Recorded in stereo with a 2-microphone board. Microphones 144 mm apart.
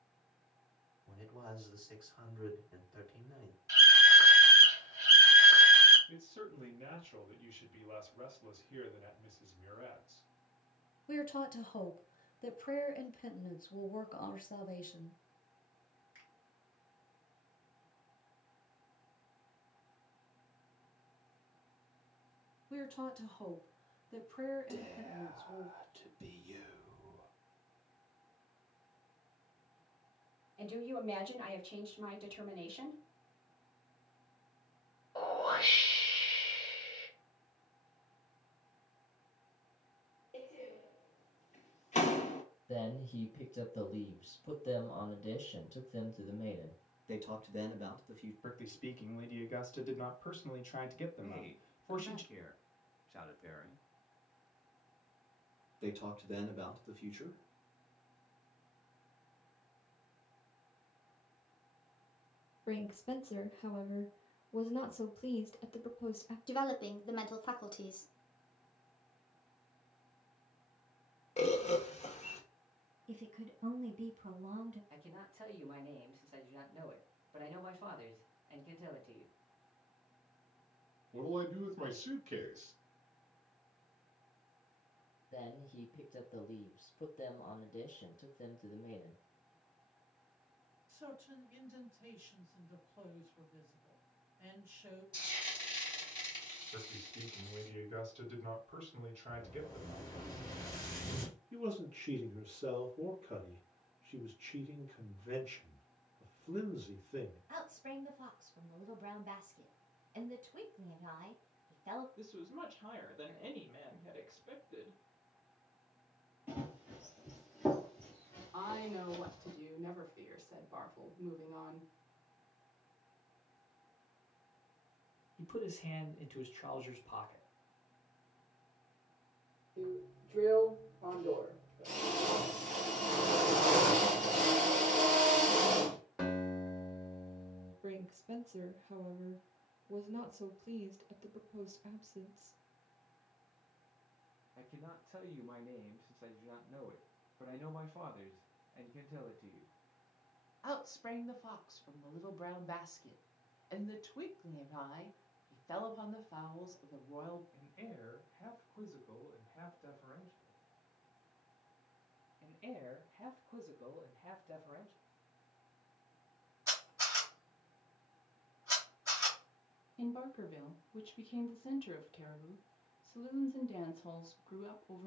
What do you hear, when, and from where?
1.1 s a man speaking: 35° right (ahead or behind), 3 m
3.7 s a scream: 25° right (ahead or behind), 2 m
6.1 s a man speaking: 45° right (ahead or behind), 2 m
11.1 s a woman speaking: 80° left, 0.7 m
16.1 s a finger snap: 15° right (ahead or behind), 2.5 m
22.7 s a woman speaking: 5° left (ahead or behind), 1.8 m
24.7 s whispering: 50° right (ahead or behind), 2.5 m
30.6 s a woman speaking: 40° right (ahead or behind), 2.5 m
35.1 s a whoosh: 30° left (ahead or behind), 1.4 m
40.3 s a door slam: 55° left (ahead or behind), 0.7 m
42.7 s a man speaking: 55° left (ahead or behind), 1.6 m
47.1 s a man speaking: 60° right (ahead or behind), 1.5 m
48.4 s a man speaking: 60° left (ahead or behind), 1.1 m
51.2 s a man speaking: centre (ahead or behind), 1.0 m
55.8 s a man speaking: 55° right (ahead or behind), 2.5 m
62.7 s a woman speaking: 45° left (ahead or behind), 1.0 m
66.5 s a woman speaking: 35° left (ahead or behind), 0.8 m
71.4 s a bird: 55° left (ahead or behind), 0.7 m
73.1 s a woman speaking: 60° right (ahead or behind), 0.9 m
74.9 s a man speaking: 45° right (ahead or behind), 2.5 m
81.1 s a man speaking: 55° right (ahead or behind), 1.6 m
85.3 s a man speaking: 70° left (ahead or behind), 0.8 m
90.9 s a man speaking: 20° right (ahead or behind), 2.5 m
95.1 s frying: 35° right (ahead or behind), 3 m
96.7 s a man speaking: 50° right (ahead or behind), 3 m
99.3 s an explosion: 25° left (ahead or behind), 1.4 m
101.5 s a man speaking: 55° right (ahead or behind), 2.5 m
107.5 s a woman speaking: 60° right (ahead or behind), 1.2 m
112.2 s a woman speaking: 55° right (ahead or behind), 2.5 m
116.5 s running footsteps: 15° right (ahead or behind), 1.9 m; by 119.5 s 35° left (ahead or behind), 1.7 m
118.5 s a woman speaking: 25° right (ahead or behind), 2.5 m
125.4 s a man speaking: 55° left (ahead or behind), 1.2 m
129.8 s a drill: 60° right (ahead or behind), 2.5 m
136.2 s a guitar: 5° right (ahead or behind), 1.8 m
137.8 s a woman speaking: 55° right (ahead or behind), 0.9 m
144.6 s a man speaking: 15° right (ahead or behind), 0.8 m
150.6 s a woman speaking: 25° left (ahead or behind), 1.1 m
157.5 s a man speaking: 15° left (ahead or behind), 1.5 m
162.4 s a man speaking: 55° right (ahead or behind), 1.9 m
166.7 s a camera shutter: 20° right (ahead or behind), 1.8 m
170.0 s a woman speaking: 40° left (ahead or behind), 0.9 m